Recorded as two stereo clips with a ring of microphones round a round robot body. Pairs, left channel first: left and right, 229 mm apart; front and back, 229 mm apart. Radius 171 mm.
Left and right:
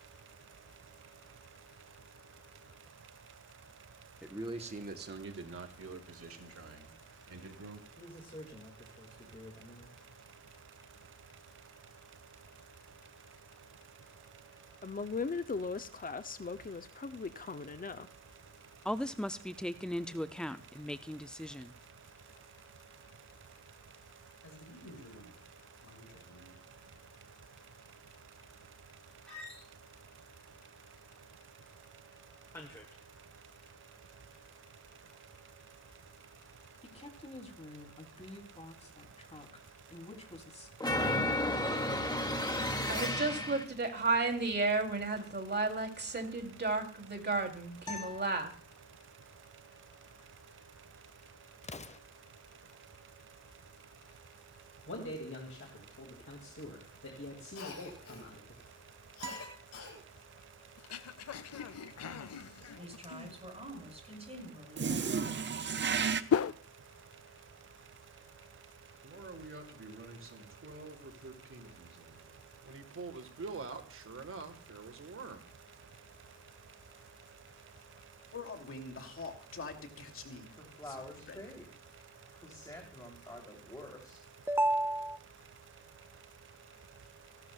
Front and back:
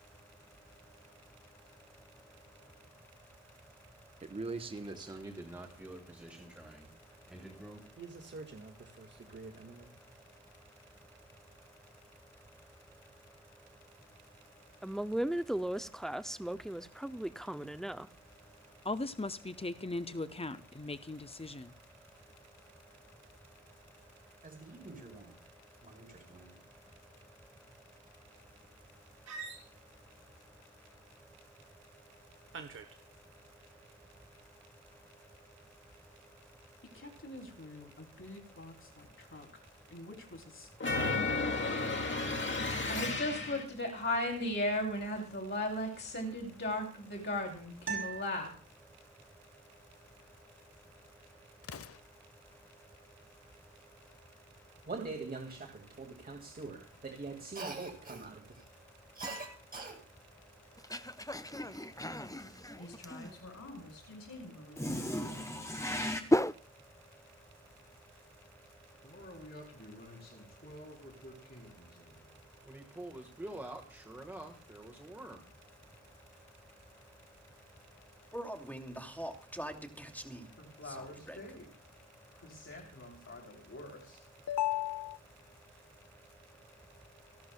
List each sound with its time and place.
4.2 s a man speaking: 175° right, 1.1 m; by 7.9 s 90° right, 4.5 m
8.0 s a man speaking: 160° left, 1.9 m
14.8 s a woman speaking: 85° left, 0.8 m
18.9 s a woman speaking: 10° left, 0.7 m
24.4 s a man speaking: 130° left, 7.5 m
29.3 s a squeak: straight behind, 8 m
32.5 s a man speaking: 170° left, 1.3 m
36.8 s a woman speaking: 30° left, 3.5 m
40.8 s a chime: 20° left, 2 m
42.9 s a woman speaking: 50° right, 3 m
47.9 s a guitar: 165° left, 3 m
51.6 s an explosion: 25° left, 0.7 m
54.9 s a man speaking: 130° left, 2.5 m
57.5 s a cough: 130° left, 9 m
59.2 s a guitar: 100° right, 1.6 m
60.8 s throat clearing: 75° left, 0.8 m
62.8 s a woman speaking: 25° right, 7 m
64.8 s a toilet flushing: 75° right, 0.9 m
66.3 s a whoosh: 80° left, 0.7 m
69.0 s a man speaking: 60° right, 4.5 m
72.7 s a man speaking: 100° right, 1.7 m
78.3 s a man speaking: 80° left, 2.5 m
80.6 s a woman speaking: 15° left, 3.5 m
84.5 s a ringtone: 10° right, 0.7 m